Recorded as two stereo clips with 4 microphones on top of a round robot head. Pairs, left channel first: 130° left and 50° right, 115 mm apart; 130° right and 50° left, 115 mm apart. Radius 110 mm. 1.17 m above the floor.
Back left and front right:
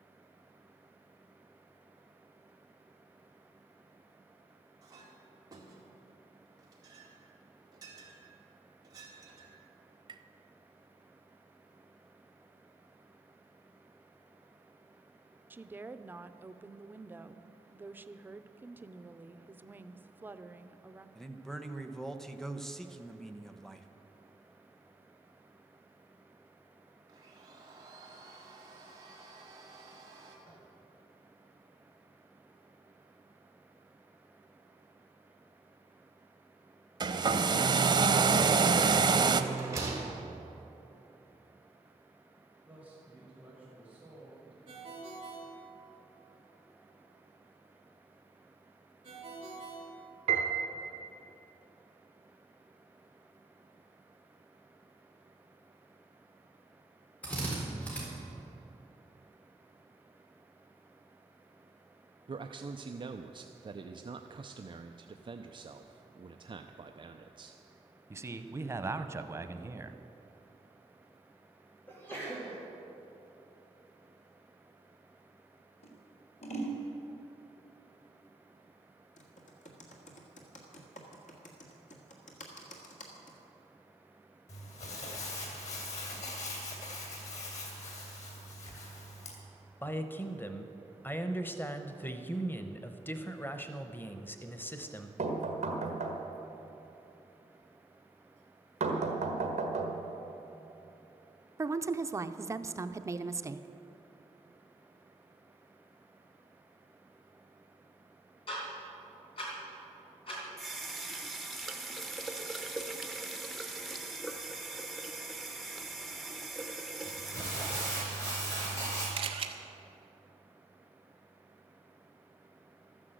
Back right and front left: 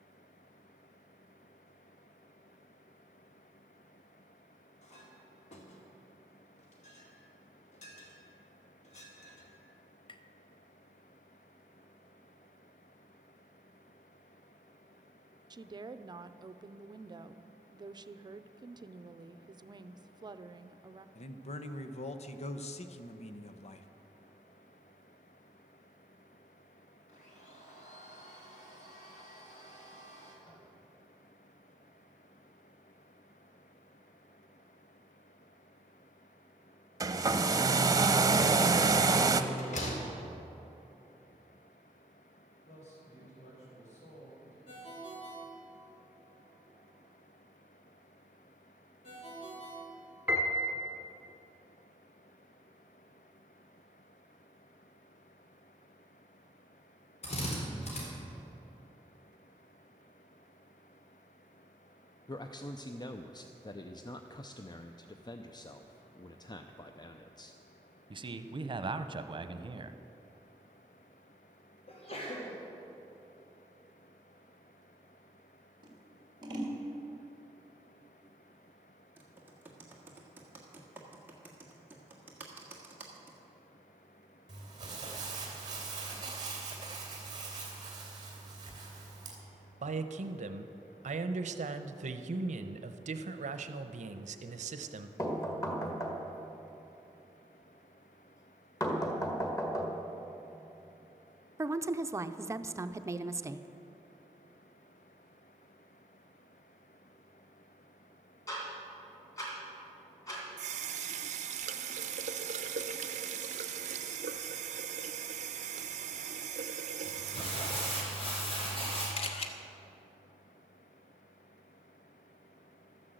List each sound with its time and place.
4.8 s a clink: 110° right, 2 m
10.1 s tapping: 95° right, 0.7 m
15.5 s a woman speaking: 15° left, 0.6 m
21.1 s a man speaking: 145° right, 0.8 m
27.1 s a blender: 110° right, 1.4 m
30.5 s tapping: 175° right, 3.5 m
37.0 s a hair dryer: 5° right, 0.8 m
39.5 s a rattle: 115° right, 1.7 m
42.7 s a man speaking: 130° right, 6 m
44.7 s a ringtone: 95° right, 2 m
50.3 s a piano: 25° right, 1.1 m
57.2 s a drill: 155° right, 3.5 m
62.3 s a man speaking: 85° right, 0.6 m
68.1 s a man speaking: 15° left, 0.8 m
71.9 s a sneeze: 160° right, 2.5 m
75.8 s scissors: 100° left, 1.7 m
79.2 s typing on a keyboard: 125° left, 1.5 m
84.5 s crumpling: 105° left, 2.5 m
89.8 s a man speaking: 55° left, 0.8 m
95.2 s knocking: 65° right, 1.6 m
101.6 s a woman speaking: straight ahead, 0.6 m
108.5 s ticking: 170° left, 2.5 m
110.6 s a running tap: 40° left, 0.6 m
117.0 s crumpling: 170° right, 4 m
119.2 s a camera shutter: 90° right, 0.6 m